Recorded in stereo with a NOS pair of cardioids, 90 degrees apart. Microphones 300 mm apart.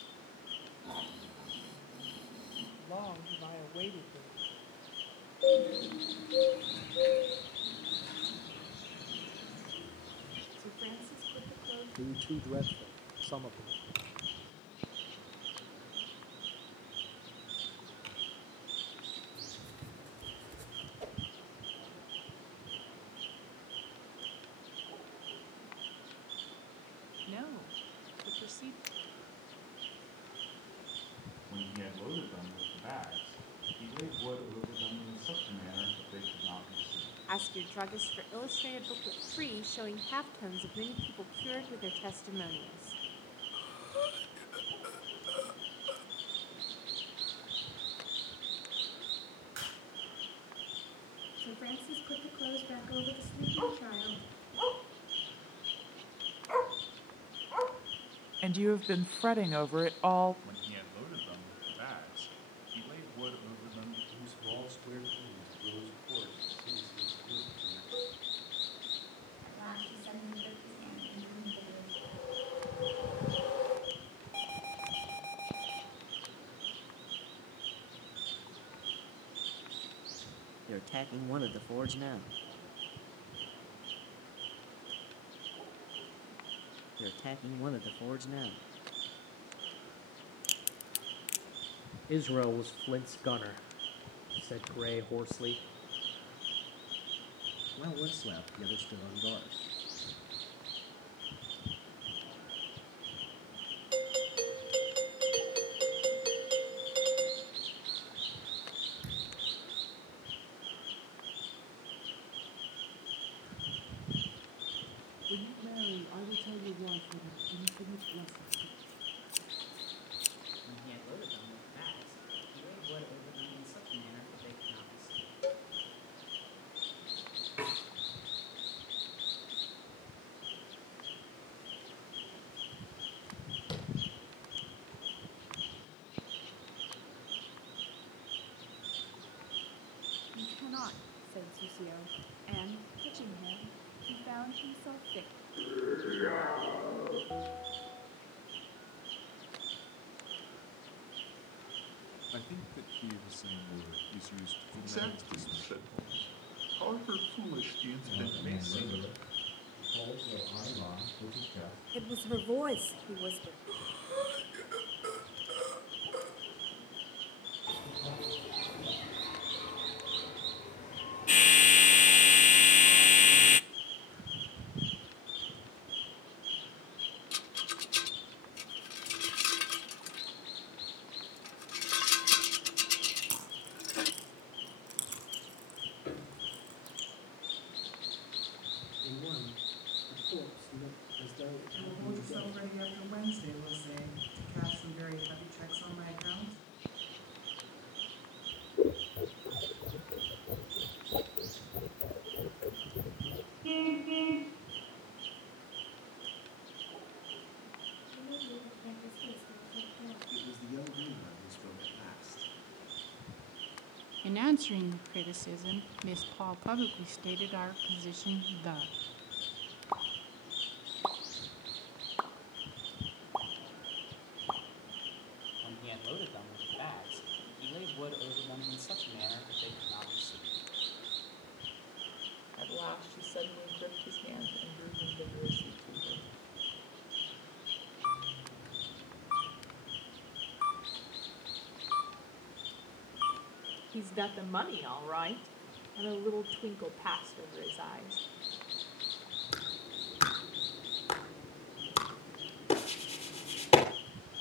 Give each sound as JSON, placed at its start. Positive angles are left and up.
{"t": 0.8, "sound": "snoring", "azimuth_deg": -20, "distance_m": 5.0}
{"t": 2.8, "sound": "a woman speaking", "azimuth_deg": 25, "distance_m": 1.7}
{"t": 5.4, "sound": "a bird", "azimuth_deg": 35, "distance_m": 0.7}
{"t": 10.6, "sound": "a woman speaking", "azimuth_deg": -65, "distance_m": 1.6}
{"t": 11.9, "sound": "a man speaking", "azimuth_deg": -15, "distance_m": 0.8}
{"t": 13.9, "sound": "typing on a keyboard", "azimuth_deg": -45, "distance_m": 5.5}
{"t": 19.4, "sound": "writing", "azimuth_deg": -40, "distance_m": 2.5}
{"t": 21.0, "sound": "a whoosh", "azimuth_deg": -25, "distance_m": 2.0}
{"t": 27.3, "sound": "a woman speaking", "azimuth_deg": -60, "distance_m": 0.9}
{"t": 28.9, "sound": "a finger snap", "azimuth_deg": 35, "distance_m": 1.0}
{"t": 31.5, "sound": "a man speaking", "azimuth_deg": -5, "distance_m": 4.5}
{"t": 37.3, "sound": "a woman speaking", "azimuth_deg": 5, "distance_m": 1.3}
{"t": 43.5, "sound": "breathing", "azimuth_deg": 65, "distance_m": 1.1}
{"t": 49.6, "sound": "a clap", "azimuth_deg": -60, "distance_m": 8.5}
{"t": 51.4, "sound": "a woman speaking", "azimuth_deg": 40, "distance_m": 7.5}
{"t": 53.6, "sound": "a dog barking", "azimuth_deg": 0, "distance_m": 4.0}
{"t": 58.4, "sound": "a woman speaking", "azimuth_deg": -5, "distance_m": 0.5}
{"t": 60.4, "sound": "a man speaking", "azimuth_deg": -55, "distance_m": 2.0}
{"t": 64.1, "sound": "a man speaking", "azimuth_deg": -50, "distance_m": 4.0}
{"t": 67.9, "sound": "a cowbell", "azimuth_deg": -10, "distance_m": 10.0}
{"t": 69.4, "sound": "a woman speaking", "azimuth_deg": -65, "distance_m": 9.5}
{"t": 71.9, "sound": "a whoosh", "azimuth_deg": 55, "distance_m": 4.0}
{"t": 74.3, "sound": "an alarm", "azimuth_deg": -10, "distance_m": 3.0}
{"t": 80.7, "sound": "a man speaking", "azimuth_deg": -60, "distance_m": 0.9}
{"t": 87.0, "sound": "a man speaking", "azimuth_deg": 55, "distance_m": 0.6}
{"t": 90.4, "sound": "a crack", "azimuth_deg": 45, "distance_m": 0.7}
{"t": 92.1, "sound": "a man speaking", "azimuth_deg": 40, "distance_m": 0.8}
{"t": 97.8, "sound": "a man speaking", "azimuth_deg": 45, "distance_m": 1.3}
{"t": 103.9, "sound": "a doorbell", "azimuth_deg": -15, "distance_m": 0.5}
{"t": 109.0, "sound": "a thud", "azimuth_deg": -50, "distance_m": 9.0}
{"t": 115.3, "sound": "a woman speaking", "azimuth_deg": -50, "distance_m": 1.2}
{"t": 117.7, "sound": "scissors", "azimuth_deg": 25, "distance_m": 0.7}
{"t": 120.7, "sound": "a man speaking", "azimuth_deg": 45, "distance_m": 2.5}
{"t": 125.4, "sound": "a cowbell", "azimuth_deg": 35, "distance_m": 2.0}
{"t": 127.6, "sound": "a snare drum", "azimuth_deg": -5, "distance_m": 8.0}
{"t": 133.7, "sound": "tapping", "azimuth_deg": 15, "distance_m": 5.5}
{"t": 140.3, "sound": "a woman speaking", "azimuth_deg": -60, "distance_m": 1.4}
{"t": 145.6, "sound": "a scream", "azimuth_deg": 40, "distance_m": 6.0}
{"t": 147.3, "sound": "a bell", "azimuth_deg": 0, "distance_m": 5.0}
{"t": 152.3, "sound": "a man speaking", "azimuth_deg": 70, "distance_m": 1.3}
{"t": 154.7, "sound": "a man speaking", "azimuth_deg": -60, "distance_m": 2.5}
{"t": 158.0, "sound": "a man speaking", "azimuth_deg": 45, "distance_m": 5.0}
{"t": 161.9, "sound": "a woman speaking", "azimuth_deg": -5, "distance_m": 1.9}
{"t": 163.7, "sound": "breathing", "azimuth_deg": -40, "distance_m": 4.5}
{"t": 167.7, "sound": "a bell", "azimuth_deg": 25, "distance_m": 0.5}
{"t": 177.3, "sound": "a rattle", "azimuth_deg": 60, "distance_m": 0.5}
{"t": 183.1, "sound": "chewing", "azimuth_deg": -35, "distance_m": 6.5}
{"t": 186.1, "sound": "a piano", "azimuth_deg": 35, "distance_m": 1.2}
{"t": 189.0, "sound": "a man speaking", "azimuth_deg": 55, "distance_m": 8.5}
{"t": 191.7, "sound": "a woman speaking", "azimuth_deg": -45, "distance_m": 7.0}
{"t": 198.5, "sound": "scissors", "azimuth_deg": 45, "distance_m": 0.8}
{"t": 203.6, "sound": "a car horn", "azimuth_deg": -60, "distance_m": 9.0}
{"t": 208.1, "sound": "a woman speaking", "azimuth_deg": 50, "distance_m": 6.0}
{"t": 210.3, "sound": "a man speaking", "azimuth_deg": 55, "distance_m": 8.0}
{"t": 214.2, "sound": "a woman speaking", "azimuth_deg": -70, "distance_m": 0.8}
{"t": 219.9, "sound": "a pop", "azimuth_deg": -5, "distance_m": 1.4}
{"t": 225.6, "sound": "a man speaking", "azimuth_deg": 20, "distance_m": 3.5}
{"t": 232.6, "sound": "a woman speaking", "azimuth_deg": 20, "distance_m": 2.5}
{"t": 238.0, "sound": "a camera shutter", "azimuth_deg": 50, "distance_m": 3.0}
{"t": 243.9, "sound": "a woman speaking", "azimuth_deg": -10, "distance_m": 1.8}
{"t": 249.5, "sound": "a clap", "azimuth_deg": 20, "distance_m": 3.0}